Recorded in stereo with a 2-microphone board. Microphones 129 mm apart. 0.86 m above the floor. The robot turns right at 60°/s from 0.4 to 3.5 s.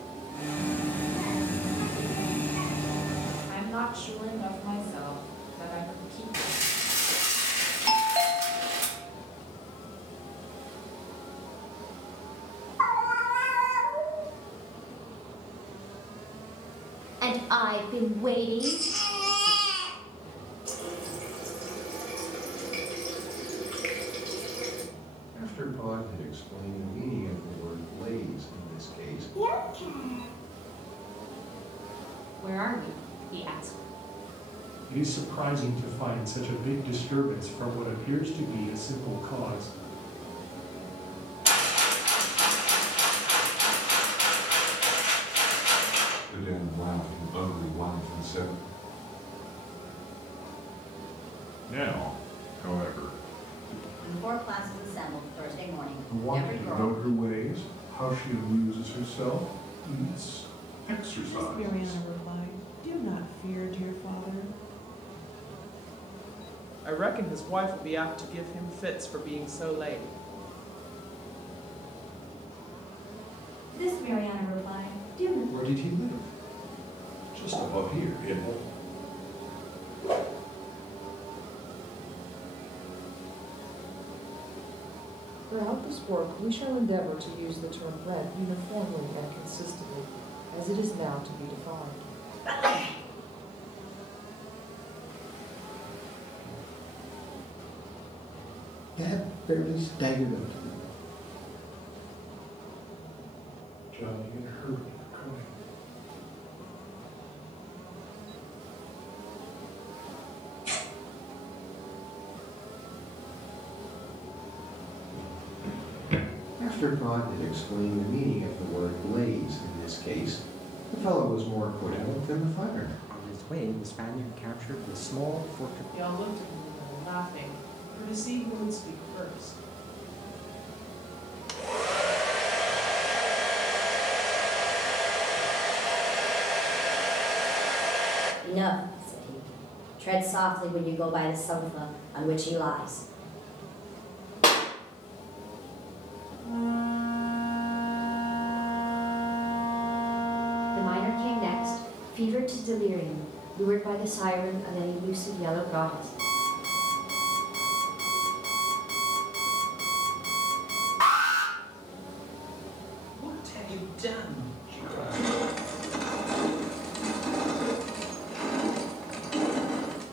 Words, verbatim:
I'm not sure enough myself that I could keep it. And I've been waiting. After Pod had explained the meaning of the word blaze in this case, where are we? He asked. It is surprising to find such a big disturbance for what appears to be a simple cause. Go down the line in ugly line from seven. Now, however, before class is assembled Thursday morning, every girl know her ways, how she amuses herself, eats, exercises. Miss Mariana replied, "Do not fear, dear father. I reckon his wife will be apt to give him fits for being so late." Miss Mariana replied, "Do not." Where did he live? Just above here, in the... Throughout this work, we shall endeavor to use the term rent uniformly and consistently, as it is now to be defined. That fairly staggered up to me. Johnny and Herbie were coming. After Pod had explained the meaning of the word blaze in this case, the fellow was more equivalent than the fighter. On his way, the Spaniard captured the small fortress. They all looked at him, laughing, to see who would speak first. "Enough," said he. "Tread softly when you go by the sofa on which he lies." Fevered to delirium, lured by the siren of an elusive yellow goddess. "What have you done?" she cried.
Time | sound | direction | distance
0.6 | a child speaking | 40° right | 0.8 m
3.5 | a woman speaking | 5° left (ahead or behind) | 1.5 m
6.3 | dishes clattering | 20° right (ahead or behind) | 1.5 m
7.9 | a doorbell | 20° right (ahead or behind) | 0.8 m
12.8 | a scream | 15° left (ahead or behind) | 1.2 m
17.2 | a woman speaking | 30° right (ahead or behind) | 0.7 m
18.6 | a baby crying | 5° left (ahead or behind) | 0.8 m
20.6 | a running tap | 45° left (ahead or behind) | 2.5 m
23.8 | a finger snap | centre (ahead or behind) | 1.1 m
25.3 | a man speaking | 25° left (ahead or behind) | 2.5 m
29.4 | a child speaking | 50° left (ahead or behind) | 0.6 m
32.4 | a woman speaking | 20° right (ahead or behind) | 0.9 m
34.9 | a man speaking | 55° right (ahead or behind) | 1.5 m
41.5 | a rattle | 50° left (ahead or behind) | 2.5 m
46.3 | a man speaking | 70° left (ahead or behind) | 3 m
51.7 | a man speaking | 5° left (ahead or behind) | 0.7 m
54.0 | a woman speaking | 30° left (ahead or behind) | 2 m
56.1 | a man speaking | 60° left (ahead or behind) | 3 m
61.2 | a woman speaking | 60° left (ahead or behind) | 0.7 m
66.8 | a woman speaking | 5° right (ahead or behind) | 0.7 m
73.7 | a woman speaking | 75° left (ahead or behind) | 3 m
75.5 | a man speaking | 70° left (ahead or behind) | 1.2 m
77.5 | a pop | 10° left (ahead or behind) | 2 m
80.0 | a whoosh | 45° left (ahead or behind) | 2.5 m
85.5 | a woman speaking | 45° right (ahead or behind) | 0.7 m
92.5 | a sneeze | 5° left (ahead or behind) | 1.6 m
99.0 | a man speaking | 40° left (ahead or behind) | 0.8 m
103.9 | a man speaking | 70° left (ahead or behind) | 3 m
110.7 | tearing paper | 70° left (ahead or behind) | 2 m
115.1 | a drawer | 65° right (ahead or behind) | 1.3 m
116.6 | a man speaking | 50° left (ahead or behind) | 1.2 m
123.1 | a man speaking | centre (ahead or behind) | 0.5 m
125.9 | a woman speaking | 65° left (ahead or behind) | 1.5 m
131.5 | a hair dryer | centre (ahead or behind) | 0.6 m
138.4 | a woman speaking | 45° left (ahead or behind) | 1.9 m
144.4 | a clap | 75° left (ahead or behind) | 1.5 m
146.4 | a flute | 40° left (ahead or behind) | 1.1 m
150.8 | a woman speaking | 15° right (ahead or behind) | 1.0 m
156.2 | an alarm clock | 45° left (ahead or behind) | 2.5 m
161.0 | an alarm | 25° right (ahead or behind) | 1.6 m
163.2 | a man speaking | 15° left (ahead or behind) | 2.5 m
164.8 | crushing | 5° left (ahead or behind) | 0.7 m